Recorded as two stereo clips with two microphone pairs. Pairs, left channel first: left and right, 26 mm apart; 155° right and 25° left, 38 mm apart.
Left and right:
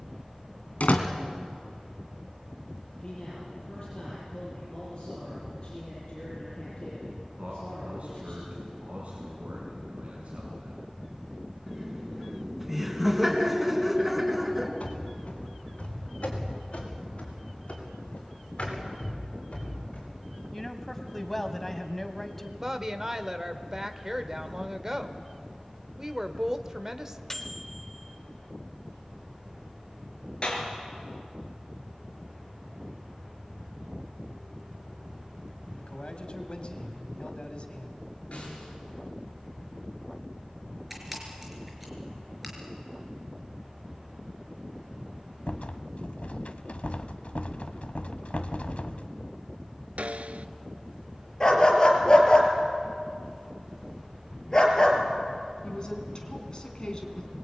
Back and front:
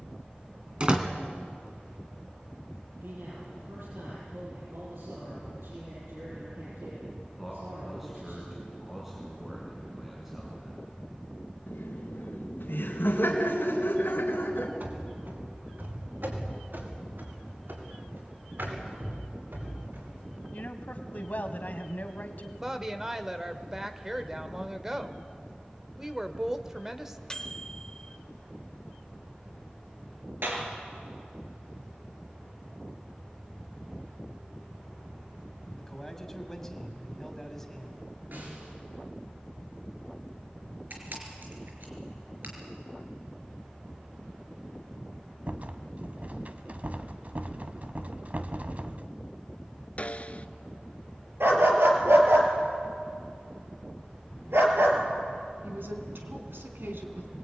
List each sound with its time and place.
0.8 s a door slam: 85° left, 2 m
3.0 s a man speaking: 35° left, 10 m
7.4 s a man speaking: 60° right, 5 m
11.7 s laughter: straight behind, 4 m
14.8 s running footsteps: 55° left, 5 m; by 20.4 s 50° left, 11 m
20.5 s a man speaking: 170° left, 2 m
22.6 s a woman speaking: 40° right, 1.3 m
27.3 s a microwave: 150° left, 1.0 m
30.4 s a clap: 35° left, 5.5 m
35.8 s a man speaking: 125° left, 3 m
38.3 s a snare drum: 50° left, 8 m
40.9 s a camera shutter: 10° right, 4.5 m
45.5 s a rattle: 70° left, 1.1 m
50.0 s a snare drum: 110° right, 0.8 m
51.4 s a dog barking: 25° left, 4 m
55.6 s a woman speaking: 35° left, 3.5 m